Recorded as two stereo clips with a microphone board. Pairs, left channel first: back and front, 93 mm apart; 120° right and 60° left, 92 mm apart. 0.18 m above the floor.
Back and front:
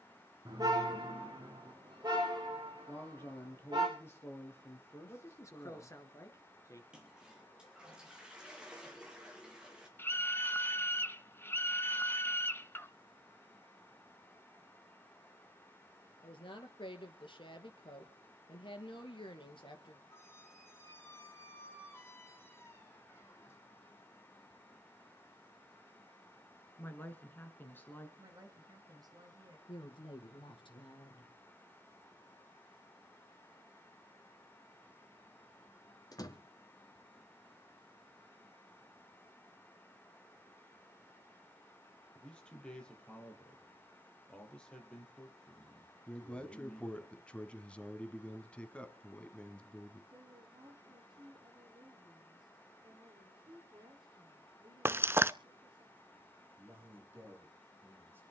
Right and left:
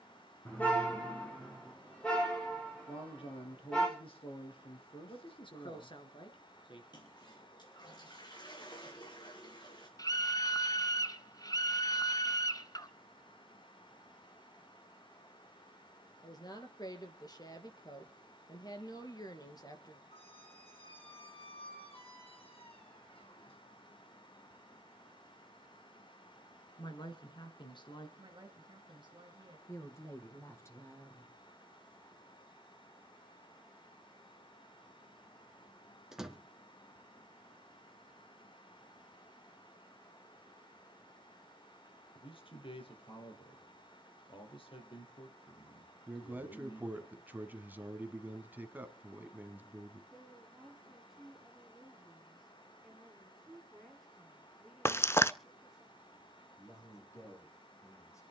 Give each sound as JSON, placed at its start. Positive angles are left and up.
{"t": 0.5, "sound": "a car horn", "azimuth_deg": -50, "distance_m": 5.0}
{"t": 2.9, "sound": "a man speaking", "azimuth_deg": -120, "distance_m": 4.0}
{"t": 5.1, "sound": "a man speaking", "azimuth_deg": -130, "distance_m": 2.5}
{"t": 6.9, "sound": "a toilet flushing", "azimuth_deg": -80, "distance_m": 3.0}
{"t": 10.0, "sound": "a scream", "azimuth_deg": -130, "distance_m": 1.2}
{"t": 16.2, "sound": "a woman speaking", "azimuth_deg": -160, "distance_m": 3.5}
{"t": 20.1, "sound": "a squeak", "azimuth_deg": -115, "distance_m": 3.5}
{"t": 26.8, "sound": "a woman speaking", "azimuth_deg": -115, "distance_m": 3.0}
{"t": 28.2, "sound": "a woman speaking", "azimuth_deg": 35, "distance_m": 3.0}
{"t": 29.7, "sound": "a woman speaking", "azimuth_deg": -175, "distance_m": 3.0}
{"t": 36.1, "sound": "a door slam", "azimuth_deg": 145, "distance_m": 2.0}
{"t": 42.1, "sound": "a man speaking", "azimuth_deg": -100, "distance_m": 4.5}
{"t": 46.1, "sound": "a man speaking", "azimuth_deg": 115, "distance_m": 1.7}
{"t": 50.1, "sound": "a woman speaking", "azimuth_deg": -30, "distance_m": 4.0}
{"t": 54.9, "sound": "frying", "azimuth_deg": -60, "distance_m": 0.6}
{"t": 56.6, "sound": "a man speaking", "azimuth_deg": -65, "distance_m": 9.0}